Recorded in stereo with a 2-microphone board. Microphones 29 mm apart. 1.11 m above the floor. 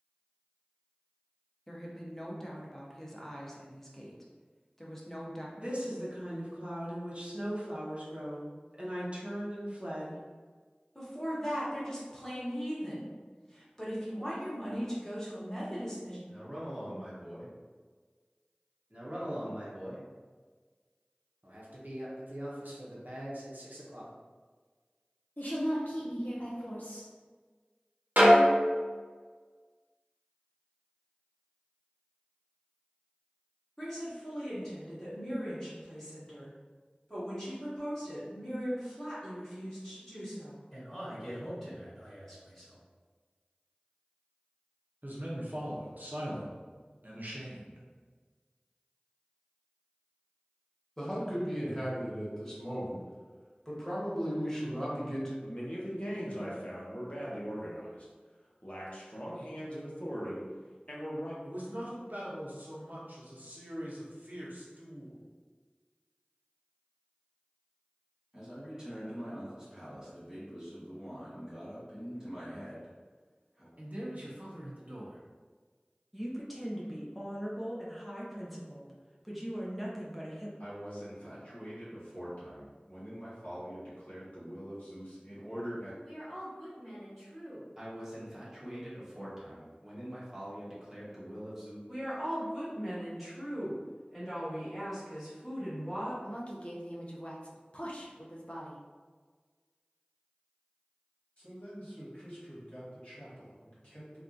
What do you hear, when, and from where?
1.7 s a woman speaking: 10° left (ahead or behind), 0.6 m
5.6 s a woman speaking: 40° right (ahead or behind), 0.8 m
10.9 s a woman speaking: 15° left (ahead or behind), 1.0 m
16.3 s a man speaking: 10° right (ahead or behind), 1.9 m
18.9 s a man speaking: 45° right (ahead or behind), 0.8 m
21.4 s a man speaking: 65° right (ahead or behind), 0.7 m
25.4 s a woman speaking: 65° left (ahead or behind), 0.6 m
28.2 s a snare drum: 65° right (ahead or behind), 0.9 m
33.8 s a woman speaking: 20° left (ahead or behind), 1.9 m
40.7 s a man speaking: 10° left (ahead or behind), 0.9 m
45.0 s a man speaking: 70° right (ahead or behind), 0.7 m
51.0 s a man speaking: 15° left (ahead or behind), 1.1 m
55.4 s a man speaking: 40° left (ahead or behind), 0.8 m
61.4 s a man speaking: 65° right (ahead or behind), 0.8 m
68.3 s a man speaking: 15° right (ahead or behind), 1.8 m
73.8 s a man speaking: 50° right (ahead or behind), 0.6 m
76.1 s a woman speaking: centre (ahead or behind), 0.7 m
80.6 s a man speaking: 50° left (ahead or behind), 1.6 m
86.0 s a woman speaking: 5° left (ahead or behind), 2.0 m
87.8 s a man speaking: 10° right (ahead or behind), 1.1 m
91.9 s a woman speaking: centre (ahead or behind), 2.0 m
96.2 s a woman speaking: 40° left (ahead or behind), 0.5 m
101.4 s a man speaking: 40° left (ahead or behind), 1.8 m